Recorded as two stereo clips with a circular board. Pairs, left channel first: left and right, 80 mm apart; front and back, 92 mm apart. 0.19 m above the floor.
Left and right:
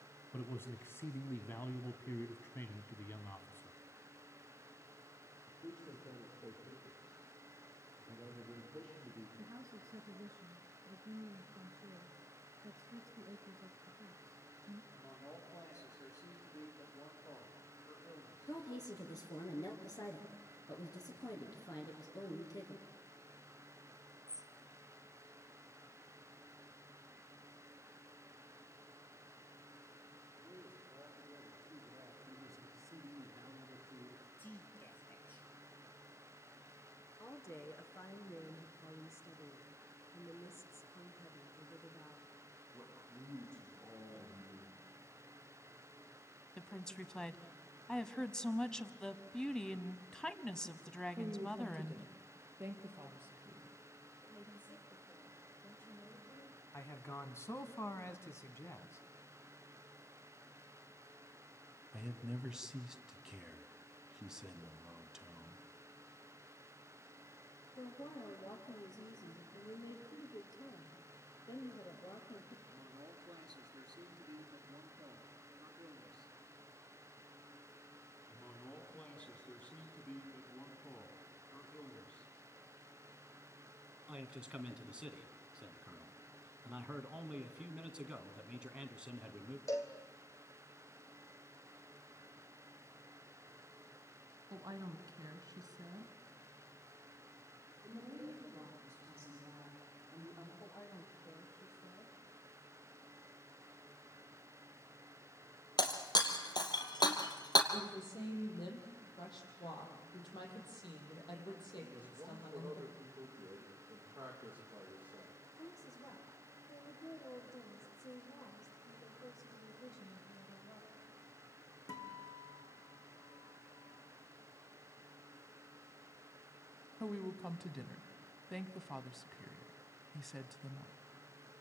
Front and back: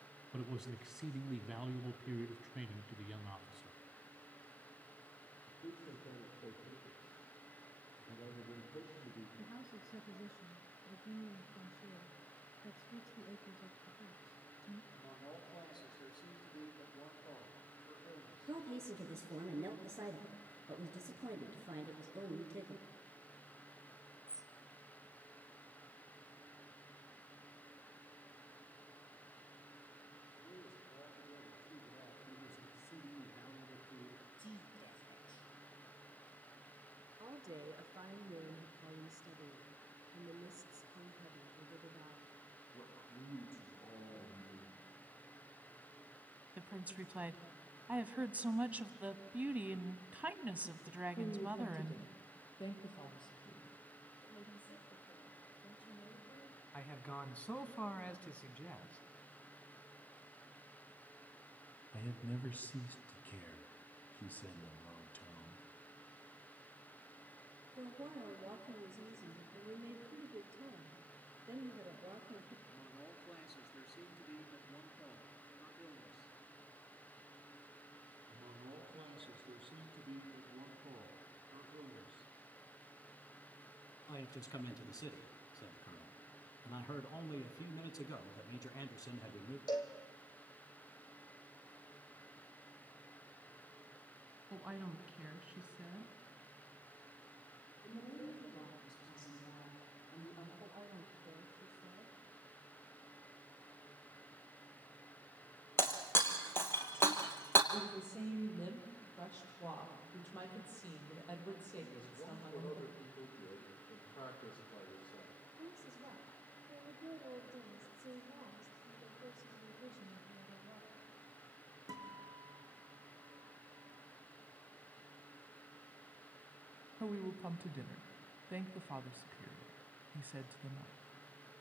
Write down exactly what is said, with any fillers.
but it was an exceedingly valuable period of training to the young officer. The house of supposition, Virginia and Consul, that sweeps the acres of the house. Among all classes, there seems to be but one fault, her illness. Claude hastened to this form and knelt beside it, but was disappointed to find it was only taken. All day a fine rain had fallen steadily, and the mists hung heavy over the valley. What cruise all you? The prince replied, I have heard so much of the beauty and kindness of the dragon's oh, mother, and thank the gods. I have gone so far as to suggest. I have never ceased to care, she said in a low tone. For a while, walking was easy, and we made pretty good time. Then we had a blocking. Among all classes, there seemed to be but one fault, her illness. Among all classes, there seemed to be but one fault, her illness. I have just come into the city, said the colonel, and I heard only a few minutes ago that Major Anderson had removed it. Oh, I don't care, she said. In the middle of the walk was passing by, and the uncle, I don't care, she said. It was the same limp, crushed walk which Mike had seen with Edward Staples someone in other people did in practice by yourself. Thanks as well. They were good old days, so lost in the course of the vision of another life. We will come to dinner. Thank the Father Superior, he said to the knight.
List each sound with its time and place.
0.3 s a man speaking: 100° left, 1.2 m
5.5 s a man speaking: 10° left, 5 m
9.4 s a woman speaking: 45° right, 2 m
14.9 s a man speaking: 35° left, 6.5 m
18.5 s a woman speaking: 120° left, 3.5 m
24.3 s a bird: 130° left, 0.7 m
30.4 s a man speaking: 30° right, 8.5 m
32.2 s a man speaking: 55° right, 2.5 m
34.4 s a man speaking: 25° left, 3.5 m
37.2 s a woman speaking: 140° left, 2 m
42.7 s a man speaking: 10° left, 10 m
46.6 s a woman speaking: 150° left, 1.0 m
51.2 s a woman speaking: 30° right, 4 m
54.2 s a woman speaking: 25° left, 5.5 m
56.7 s a man speaking: 65° left, 1.6 m
61.9 s a man speaking: 25° right, 1.3 m
67.8 s a woman speaking: 120° left, 3.5 m
72.7 s a man speaking: 65° right, 2.5 m
78.3 s a man speaking: 160° left, 5.5 m
84.1 s a man speaking: 20° right, 2 m
89.7 s a cowbell: 40° left, 2.5 m
94.5 s a woman speaking: 105° right, 2 m
97.8 s a woman speaking: 30° right, 9 m
100.6 s a woman speaking: 125° left, 4.5 m
105.8 s breaking glass: 65° left, 2.5 m
107.7 s a woman speaking: 70° left, 6.5 m
111.8 s a man speaking: 20° right, 7.5 m
115.6 s a woman speaking: 125° left, 5.5 m
121.9 s a guitar: 130° left, 3 m
127.0 s a woman speaking: 170° left, 1.1 m